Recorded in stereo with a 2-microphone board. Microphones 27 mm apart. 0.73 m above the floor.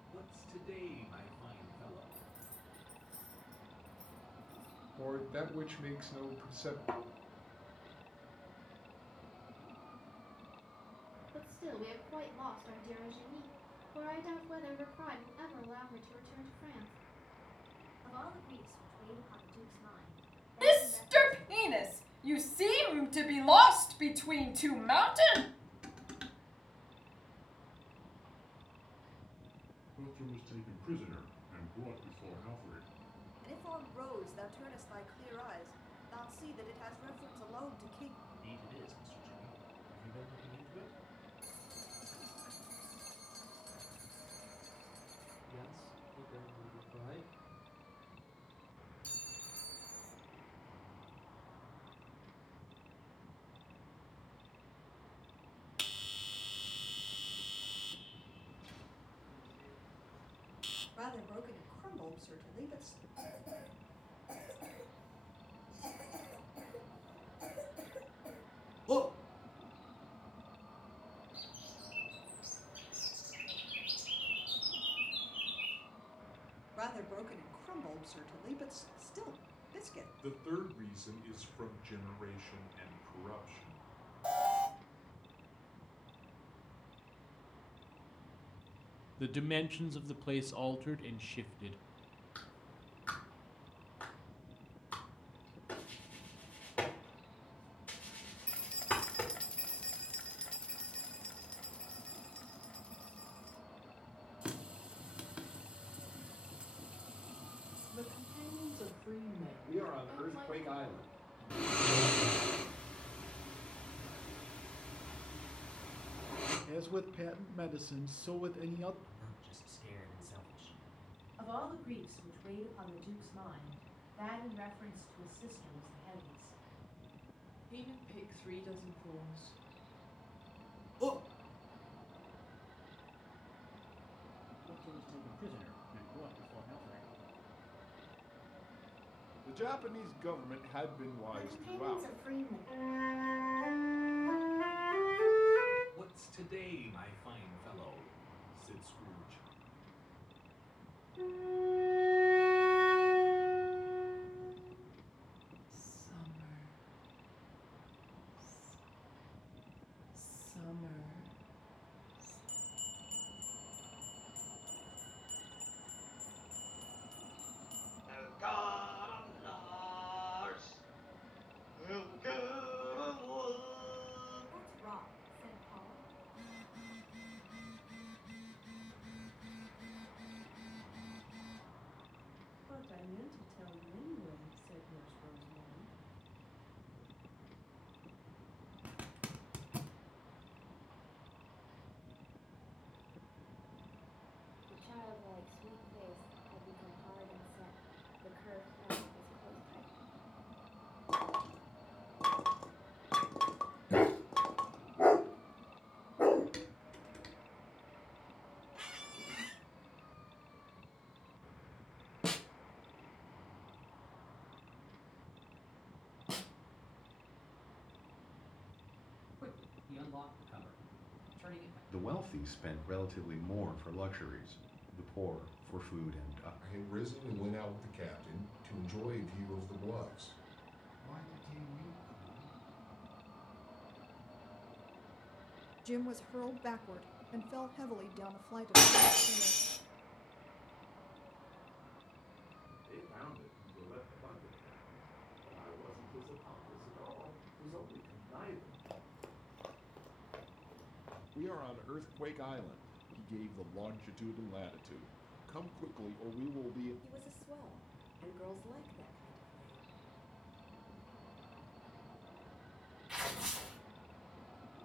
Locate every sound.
0.1 s a man speaking: centre (ahead or behind), 3 m
2.1 s keys jangling: 20° right (ahead or behind), 4.5 m
5.0 s a man speaking: 40° right (ahead or behind), 1.3 m
6.9 s a thud: 45° left (ahead or behind), 1.9 m
11.3 s a woman speaking: 60° right (ahead or behind), 1.5 m
18.0 s a woman speaking: 25° right (ahead or behind), 4 m
20.6 s a shout: 20° right (ahead or behind), 1.1 m
25.4 s dishes clattering: 40° right (ahead or behind), 1.2 m
30.0 s a man speaking: 35° right (ahead or behind), 2 m
33.4 s a woman speaking: 15° right (ahead or behind), 1.2 m
38.3 s a man speaking: 15° right (ahead or behind), 3.5 m
41.4 s keys jangling: 15° left (ahead or behind), 1.9 m
45.5 s a man speaking: 5° right (ahead or behind), 3.5 m
49.0 s a clink: 80° left, 1.2 m
55.8 s a bell: 10° left (ahead or behind), 0.5 m
61.0 s a woman speaking: 15° right (ahead or behind), 3.5 m
63.2 s a cough: 50° right (ahead or behind), 1.3 m
68.9 s a shout: 40° left (ahead or behind), 1.3 m
71.3 s a bird: 70° right (ahead or behind), 2.5 m
76.8 s a woman speaking: 15° right (ahead or behind), 1.3 m
80.2 s a man speaking: 35° right (ahead or behind), 1.9 m
84.2 s an alarm: 40° right (ahead or behind), 1.0 m
89.2 s a man speaking: 5° left (ahead or behind), 0.6 m
92.3 s a clap: 70° left (ahead or behind), 2.5 m
98.5 s keys jangling: 45° left (ahead or behind), 0.6 m
104.4 s a running tap: 45° right (ahead or behind), 0.7 m
107.9 s a woman speaking: 65° right (ahead or behind), 2 m
109.7 s a man speaking: 60° right (ahead or behind), 3.5 m
111.5 s snoring: 50° left (ahead or behind), 1.4 m
116.7 s a man speaking: 45° right (ahead or behind), 0.7 m
119.0 s a man speaking: 5° right (ahead or behind), 5.5 m
121.4 s a woman speaking: 60° right (ahead or behind), 4 m
127.7 s a woman speaking: 55° left (ahead or behind), 1.2 m
131.0 s a shout: 5° right (ahead or behind), 1.0 m
134.7 s a man speaking: 40° right (ahead or behind), 0.9 m
139.5 s a man speaking: centre (ahead or behind), 0.9 m
141.3 s a woman speaking: 50° right (ahead or behind), 4.5 m
142.7 s a flute: 60° left (ahead or behind), 2.5 m
145.9 s a man speaking: 20° left (ahead or behind), 2.5 m
151.2 s a flute: 45° right (ahead or behind), 1.5 m
155.7 s whispering: 30° left (ahead or behind), 0.7 m
162.5 s a bell: 25° left (ahead or behind), 1.0 m
168.1 s singing: 60° left (ahead or behind), 1.7 m
174.5 s a woman speaking: 75° right (ahead or behind), 2.5 m
176.3 s a phone buzzing: centre (ahead or behind), 5 m
182.7 s a woman speaking: 15° right (ahead or behind), 3.5 m
188.8 s a zipper: 70° right (ahead or behind), 0.8 m
194.7 s a woman speaking: 70° right (ahead or behind), 2 m
198.9 s a snare drum: 70° left (ahead or behind), 0.8 m
201.1 s knocking: 25° left (ahead or behind), 0.6 m
203.9 s a dog barking: 70° left (ahead or behind), 1.2 m
206.5 s dishes clattering: 30° left (ahead or behind), 1.6 m
208.8 s a squeak: 35° right (ahead or behind), 0.7 m
212.2 s a snare drum: 25° left (ahead or behind), 0.8 m
216.3 s a snare drum: 10° left (ahead or behind), 1.3 m
219.4 s a man speaking: 15° right (ahead or behind), 3.5 m
221.9 s a man speaking: 50° left (ahead or behind), 1.2 m
226.6 s a man speaking: 5° right (ahead or behind), 2.5 m
231.0 s a man speaking: 55° right (ahead or behind), 5 m
235.8 s a woman speaking: 15° left (ahead or behind), 0.6 m
238.7 s breaking glass: 25° left (ahead or behind), 1.0 m
242.9 s a man speaking: 75° right (ahead or behind), 2.0 m
248.8 s running footsteps: 15° right (ahead or behind), 0.7 m; by 251.2 s 65° left (ahead or behind), 2 m
251.3 s a man speaking: 10° right (ahead or behind), 0.5 m
257.0 s a woman speaking: 5° right (ahead or behind), 1.6 m
263.1 s tearing paper: 15° right (ahead or behind), 4.5 m